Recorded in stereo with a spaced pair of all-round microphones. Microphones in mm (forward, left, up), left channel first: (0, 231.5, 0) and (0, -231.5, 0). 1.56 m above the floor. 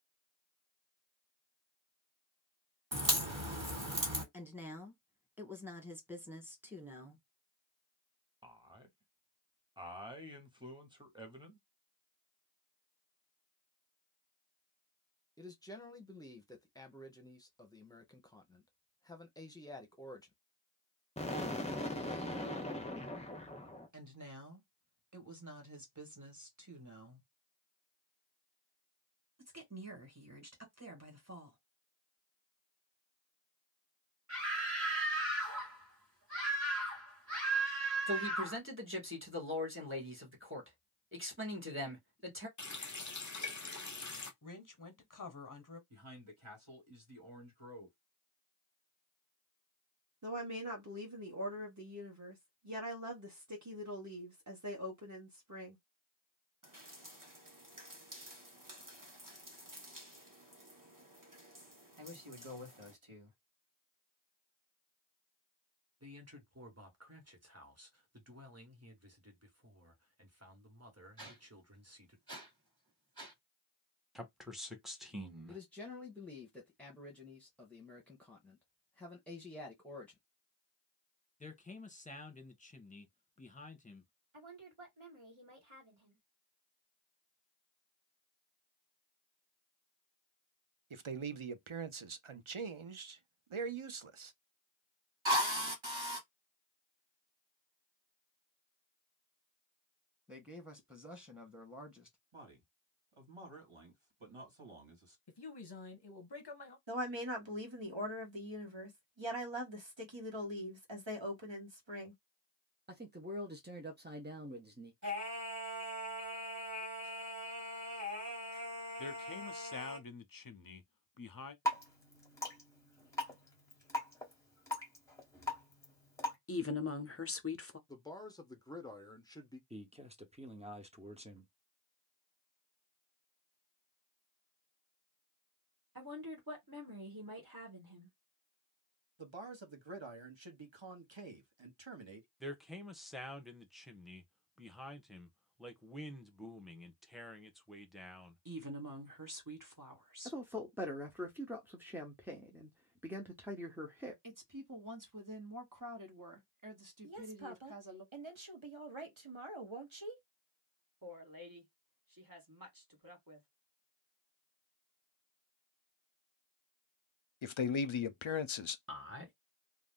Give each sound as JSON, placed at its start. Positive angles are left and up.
{"t": 2.9, "sound": "a crack", "side_deg": -60, "distance_m": 2.0}
{"t": 4.3, "sound": "a woman speaking", "side_deg": -5, "distance_m": 1.1}
{"t": 8.4, "sound": "a man speaking", "side_deg": -10, "distance_m": 1.0}
{"t": 15.4, "sound": "a man speaking", "side_deg": 10, "distance_m": 0.5}
{"t": 21.2, "sound": "an explosion", "side_deg": 15, "distance_m": 0.7}
{"t": 23.9, "sound": "a woman speaking", "side_deg": -35, "distance_m": 1.4}
{"t": 29.4, "sound": "a woman speaking", "side_deg": -30, "distance_m": 1.5}
{"t": 34.3, "sound": "a scream", "side_deg": -35, "distance_m": 1.0}
{"t": 38.1, "sound": "a man speaking", "side_deg": -25, "distance_m": 1.5}
{"t": 42.6, "sound": "a running tap", "side_deg": 35, "distance_m": 0.7}
{"t": 44.4, "sound": "a woman speaking", "side_deg": 40, "distance_m": 0.8}
{"t": 45.9, "sound": "a man speaking", "side_deg": -70, "distance_m": 1.6}
{"t": 50.2, "sound": "a woman speaking", "side_deg": -35, "distance_m": 0.8}
{"t": 56.6, "sound": "dripping", "side_deg": -40, "distance_m": 1.1}
{"t": 62.0, "sound": "a man speaking", "side_deg": -80, "distance_m": 1.1}
{"t": 66.0, "sound": "a man speaking", "side_deg": -30, "distance_m": 1.2}
{"t": 71.2, "sound": "a whoosh", "side_deg": -45, "distance_m": 1.9}
{"t": 74.2, "sound": "a man speaking", "side_deg": 0, "distance_m": 1.0}
{"t": 75.5, "sound": "a man speaking", "side_deg": 5, "distance_m": 0.7}
{"t": 81.4, "sound": "a man speaking", "side_deg": 15, "distance_m": 0.7}
{"t": 84.3, "sound": "a woman speaking", "side_deg": -70, "distance_m": 1.4}
{"t": 90.9, "sound": "a man speaking", "side_deg": -80, "distance_m": 0.6}
{"t": 95.2, "sound": "a drill", "side_deg": -70, "distance_m": 1.5}
{"t": 100.3, "sound": "a man speaking", "side_deg": 0, "distance_m": 0.9}
{"t": 102.3, "sound": "a man speaking", "side_deg": -80, "distance_m": 1.7}
{"t": 105.3, "sound": "a man speaking", "side_deg": 55, "distance_m": 1.0}
{"t": 106.9, "sound": "a woman speaking", "side_deg": -65, "distance_m": 1.1}
{"t": 112.9, "sound": "a man speaking", "side_deg": -20, "distance_m": 0.6}
{"t": 115.0, "sound": "singing", "side_deg": -35, "distance_m": 1.8}
{"t": 119.0, "sound": "a man speaking", "side_deg": 45, "distance_m": 0.5}
{"t": 121.7, "sound": "dripping", "side_deg": 5, "distance_m": 1.2}
{"t": 126.5, "sound": "a woman speaking", "side_deg": 30, "distance_m": 0.6}
{"t": 127.9, "sound": "a man speaking", "side_deg": 10, "distance_m": 0.7}
{"t": 129.7, "sound": "a man speaking", "side_deg": -15, "distance_m": 0.7}
{"t": 135.9, "sound": "a woman speaking", "side_deg": -45, "distance_m": 1.2}
{"t": 139.2, "sound": "a man speaking", "side_deg": -65, "distance_m": 0.9}
{"t": 142.4, "sound": "a man speaking", "side_deg": 0, "distance_m": 0.6}
{"t": 148.4, "sound": "a woman speaking", "side_deg": -40, "distance_m": 1.3}
{"t": 150.2, "sound": "a man speaking", "side_deg": -5, "distance_m": 0.6}
{"t": 154.2, "sound": "a woman speaking", "side_deg": -40, "distance_m": 0.9}
{"t": 157.0, "sound": "a woman speaking", "side_deg": -70, "distance_m": 1.0}
{"t": 161.0, "sound": "a woman speaking", "side_deg": -45, "distance_m": 1.3}
{"t": 167.4, "sound": "a man speaking", "side_deg": 70, "distance_m": 0.6}
{"t": 168.9, "sound": "a man speaking", "side_deg": -25, "distance_m": 1.4}